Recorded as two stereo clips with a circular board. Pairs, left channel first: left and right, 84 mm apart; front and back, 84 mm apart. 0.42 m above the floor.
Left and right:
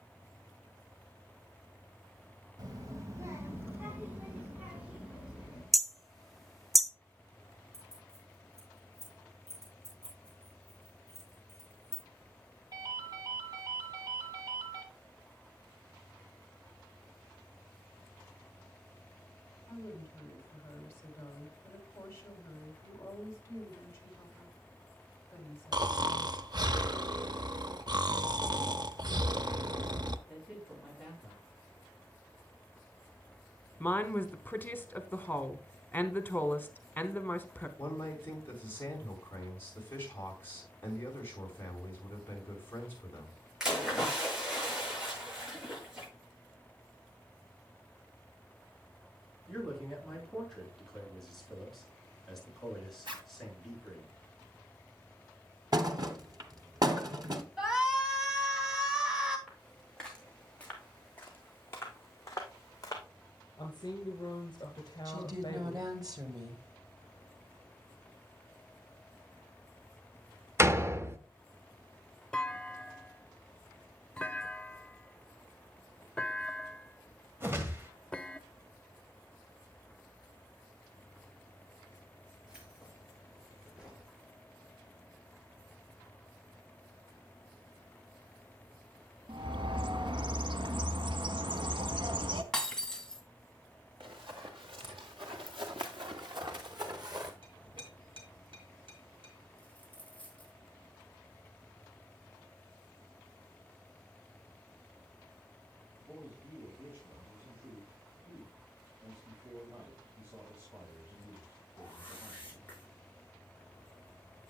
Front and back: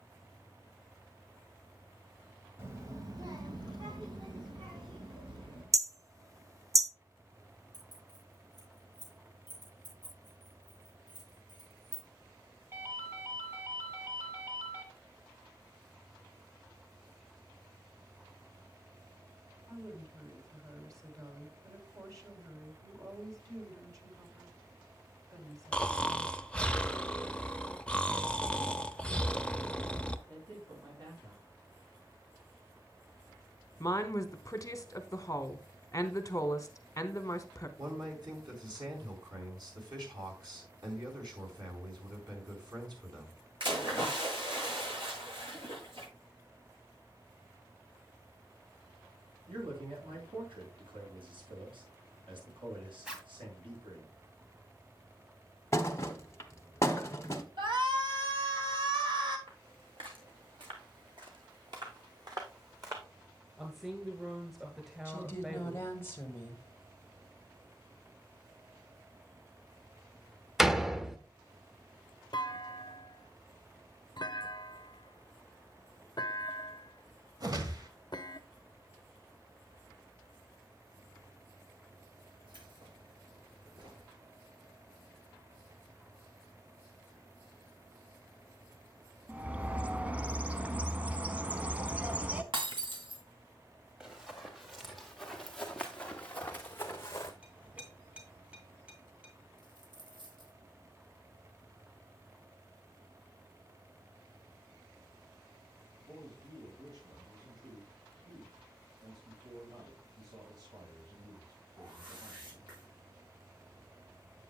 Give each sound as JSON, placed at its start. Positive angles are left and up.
{"t": 2.6, "sound": "a child speaking", "azimuth_deg": -120, "distance_m": 1.5}
{"t": 5.7, "sound": "hammering", "azimuth_deg": 180, "distance_m": 0.7}
{"t": 7.7, "sound": "keys jangling", "azimuth_deg": -145, "distance_m": 5.0}
{"t": 12.7, "sound": "a ringtone", "azimuth_deg": -125, "distance_m": 2.5}
{"t": 19.7, "sound": "a woman speaking", "azimuth_deg": 145, "distance_m": 3.0}
{"t": 25.7, "sound": "snoring", "azimuth_deg": -75, "distance_m": 0.6}
{"t": 30.3, "sound": "a man speaking", "azimuth_deg": 175, "distance_m": 4.5}
{"t": 33.8, "sound": "a woman speaking", "azimuth_deg": 30, "distance_m": 0.9}
{"t": 37.8, "sound": "a man speaking", "azimuth_deg": 155, "distance_m": 4.0}
{"t": 43.6, "sound": "a splash", "azimuth_deg": -175, "distance_m": 6.5}
{"t": 49.5, "sound": "a man speaking", "azimuth_deg": 180, "distance_m": 5.5}
{"t": 53.0, "sound": "a zipper", "azimuth_deg": -100, "distance_m": 2.0}
{"t": 55.7, "sound": "a thud", "azimuth_deg": -55, "distance_m": 1.2}
{"t": 57.6, "sound": "a shout", "azimuth_deg": -170, "distance_m": 3.0}
{"t": 59.5, "sound": "footsteps", "azimuth_deg": 175, "distance_m": 3.0}
{"t": 63.6, "sound": "a woman speaking", "azimuth_deg": 105, "distance_m": 1.8}
{"t": 65.0, "sound": "a woman speaking", "azimuth_deg": -55, "distance_m": 1.8}
{"t": 70.6, "sound": "a door slam", "azimuth_deg": -95, "distance_m": 0.6}
{"t": 72.3, "sound": "a clunk", "azimuth_deg": 15, "distance_m": 0.5}
{"t": 77.4, "sound": "a whoosh", "azimuth_deg": -150, "distance_m": 1.7}
{"t": 82.5, "sound": "keys jangling", "azimuth_deg": -170, "distance_m": 5.0}
{"t": 89.3, "sound": "a bird", "azimuth_deg": -105, "distance_m": 0.8}
{"t": 92.5, "sound": "breaking glass", "azimuth_deg": 170, "distance_m": 1.7}
{"t": 94.0, "sound": "running footsteps", "azimuth_deg": -100, "distance_m": 3.0}
{"t": 97.4, "sound": "a clink", "azimuth_deg": -105, "distance_m": 2.0}
{"t": 99.6, "sound": "a dropped coin", "azimuth_deg": 160, "distance_m": 4.5}
{"t": 106.0, "sound": "a man speaking", "azimuth_deg": -155, "distance_m": 3.5}
{"t": 111.8, "sound": "a whoosh", "azimuth_deg": 160, "distance_m": 4.5}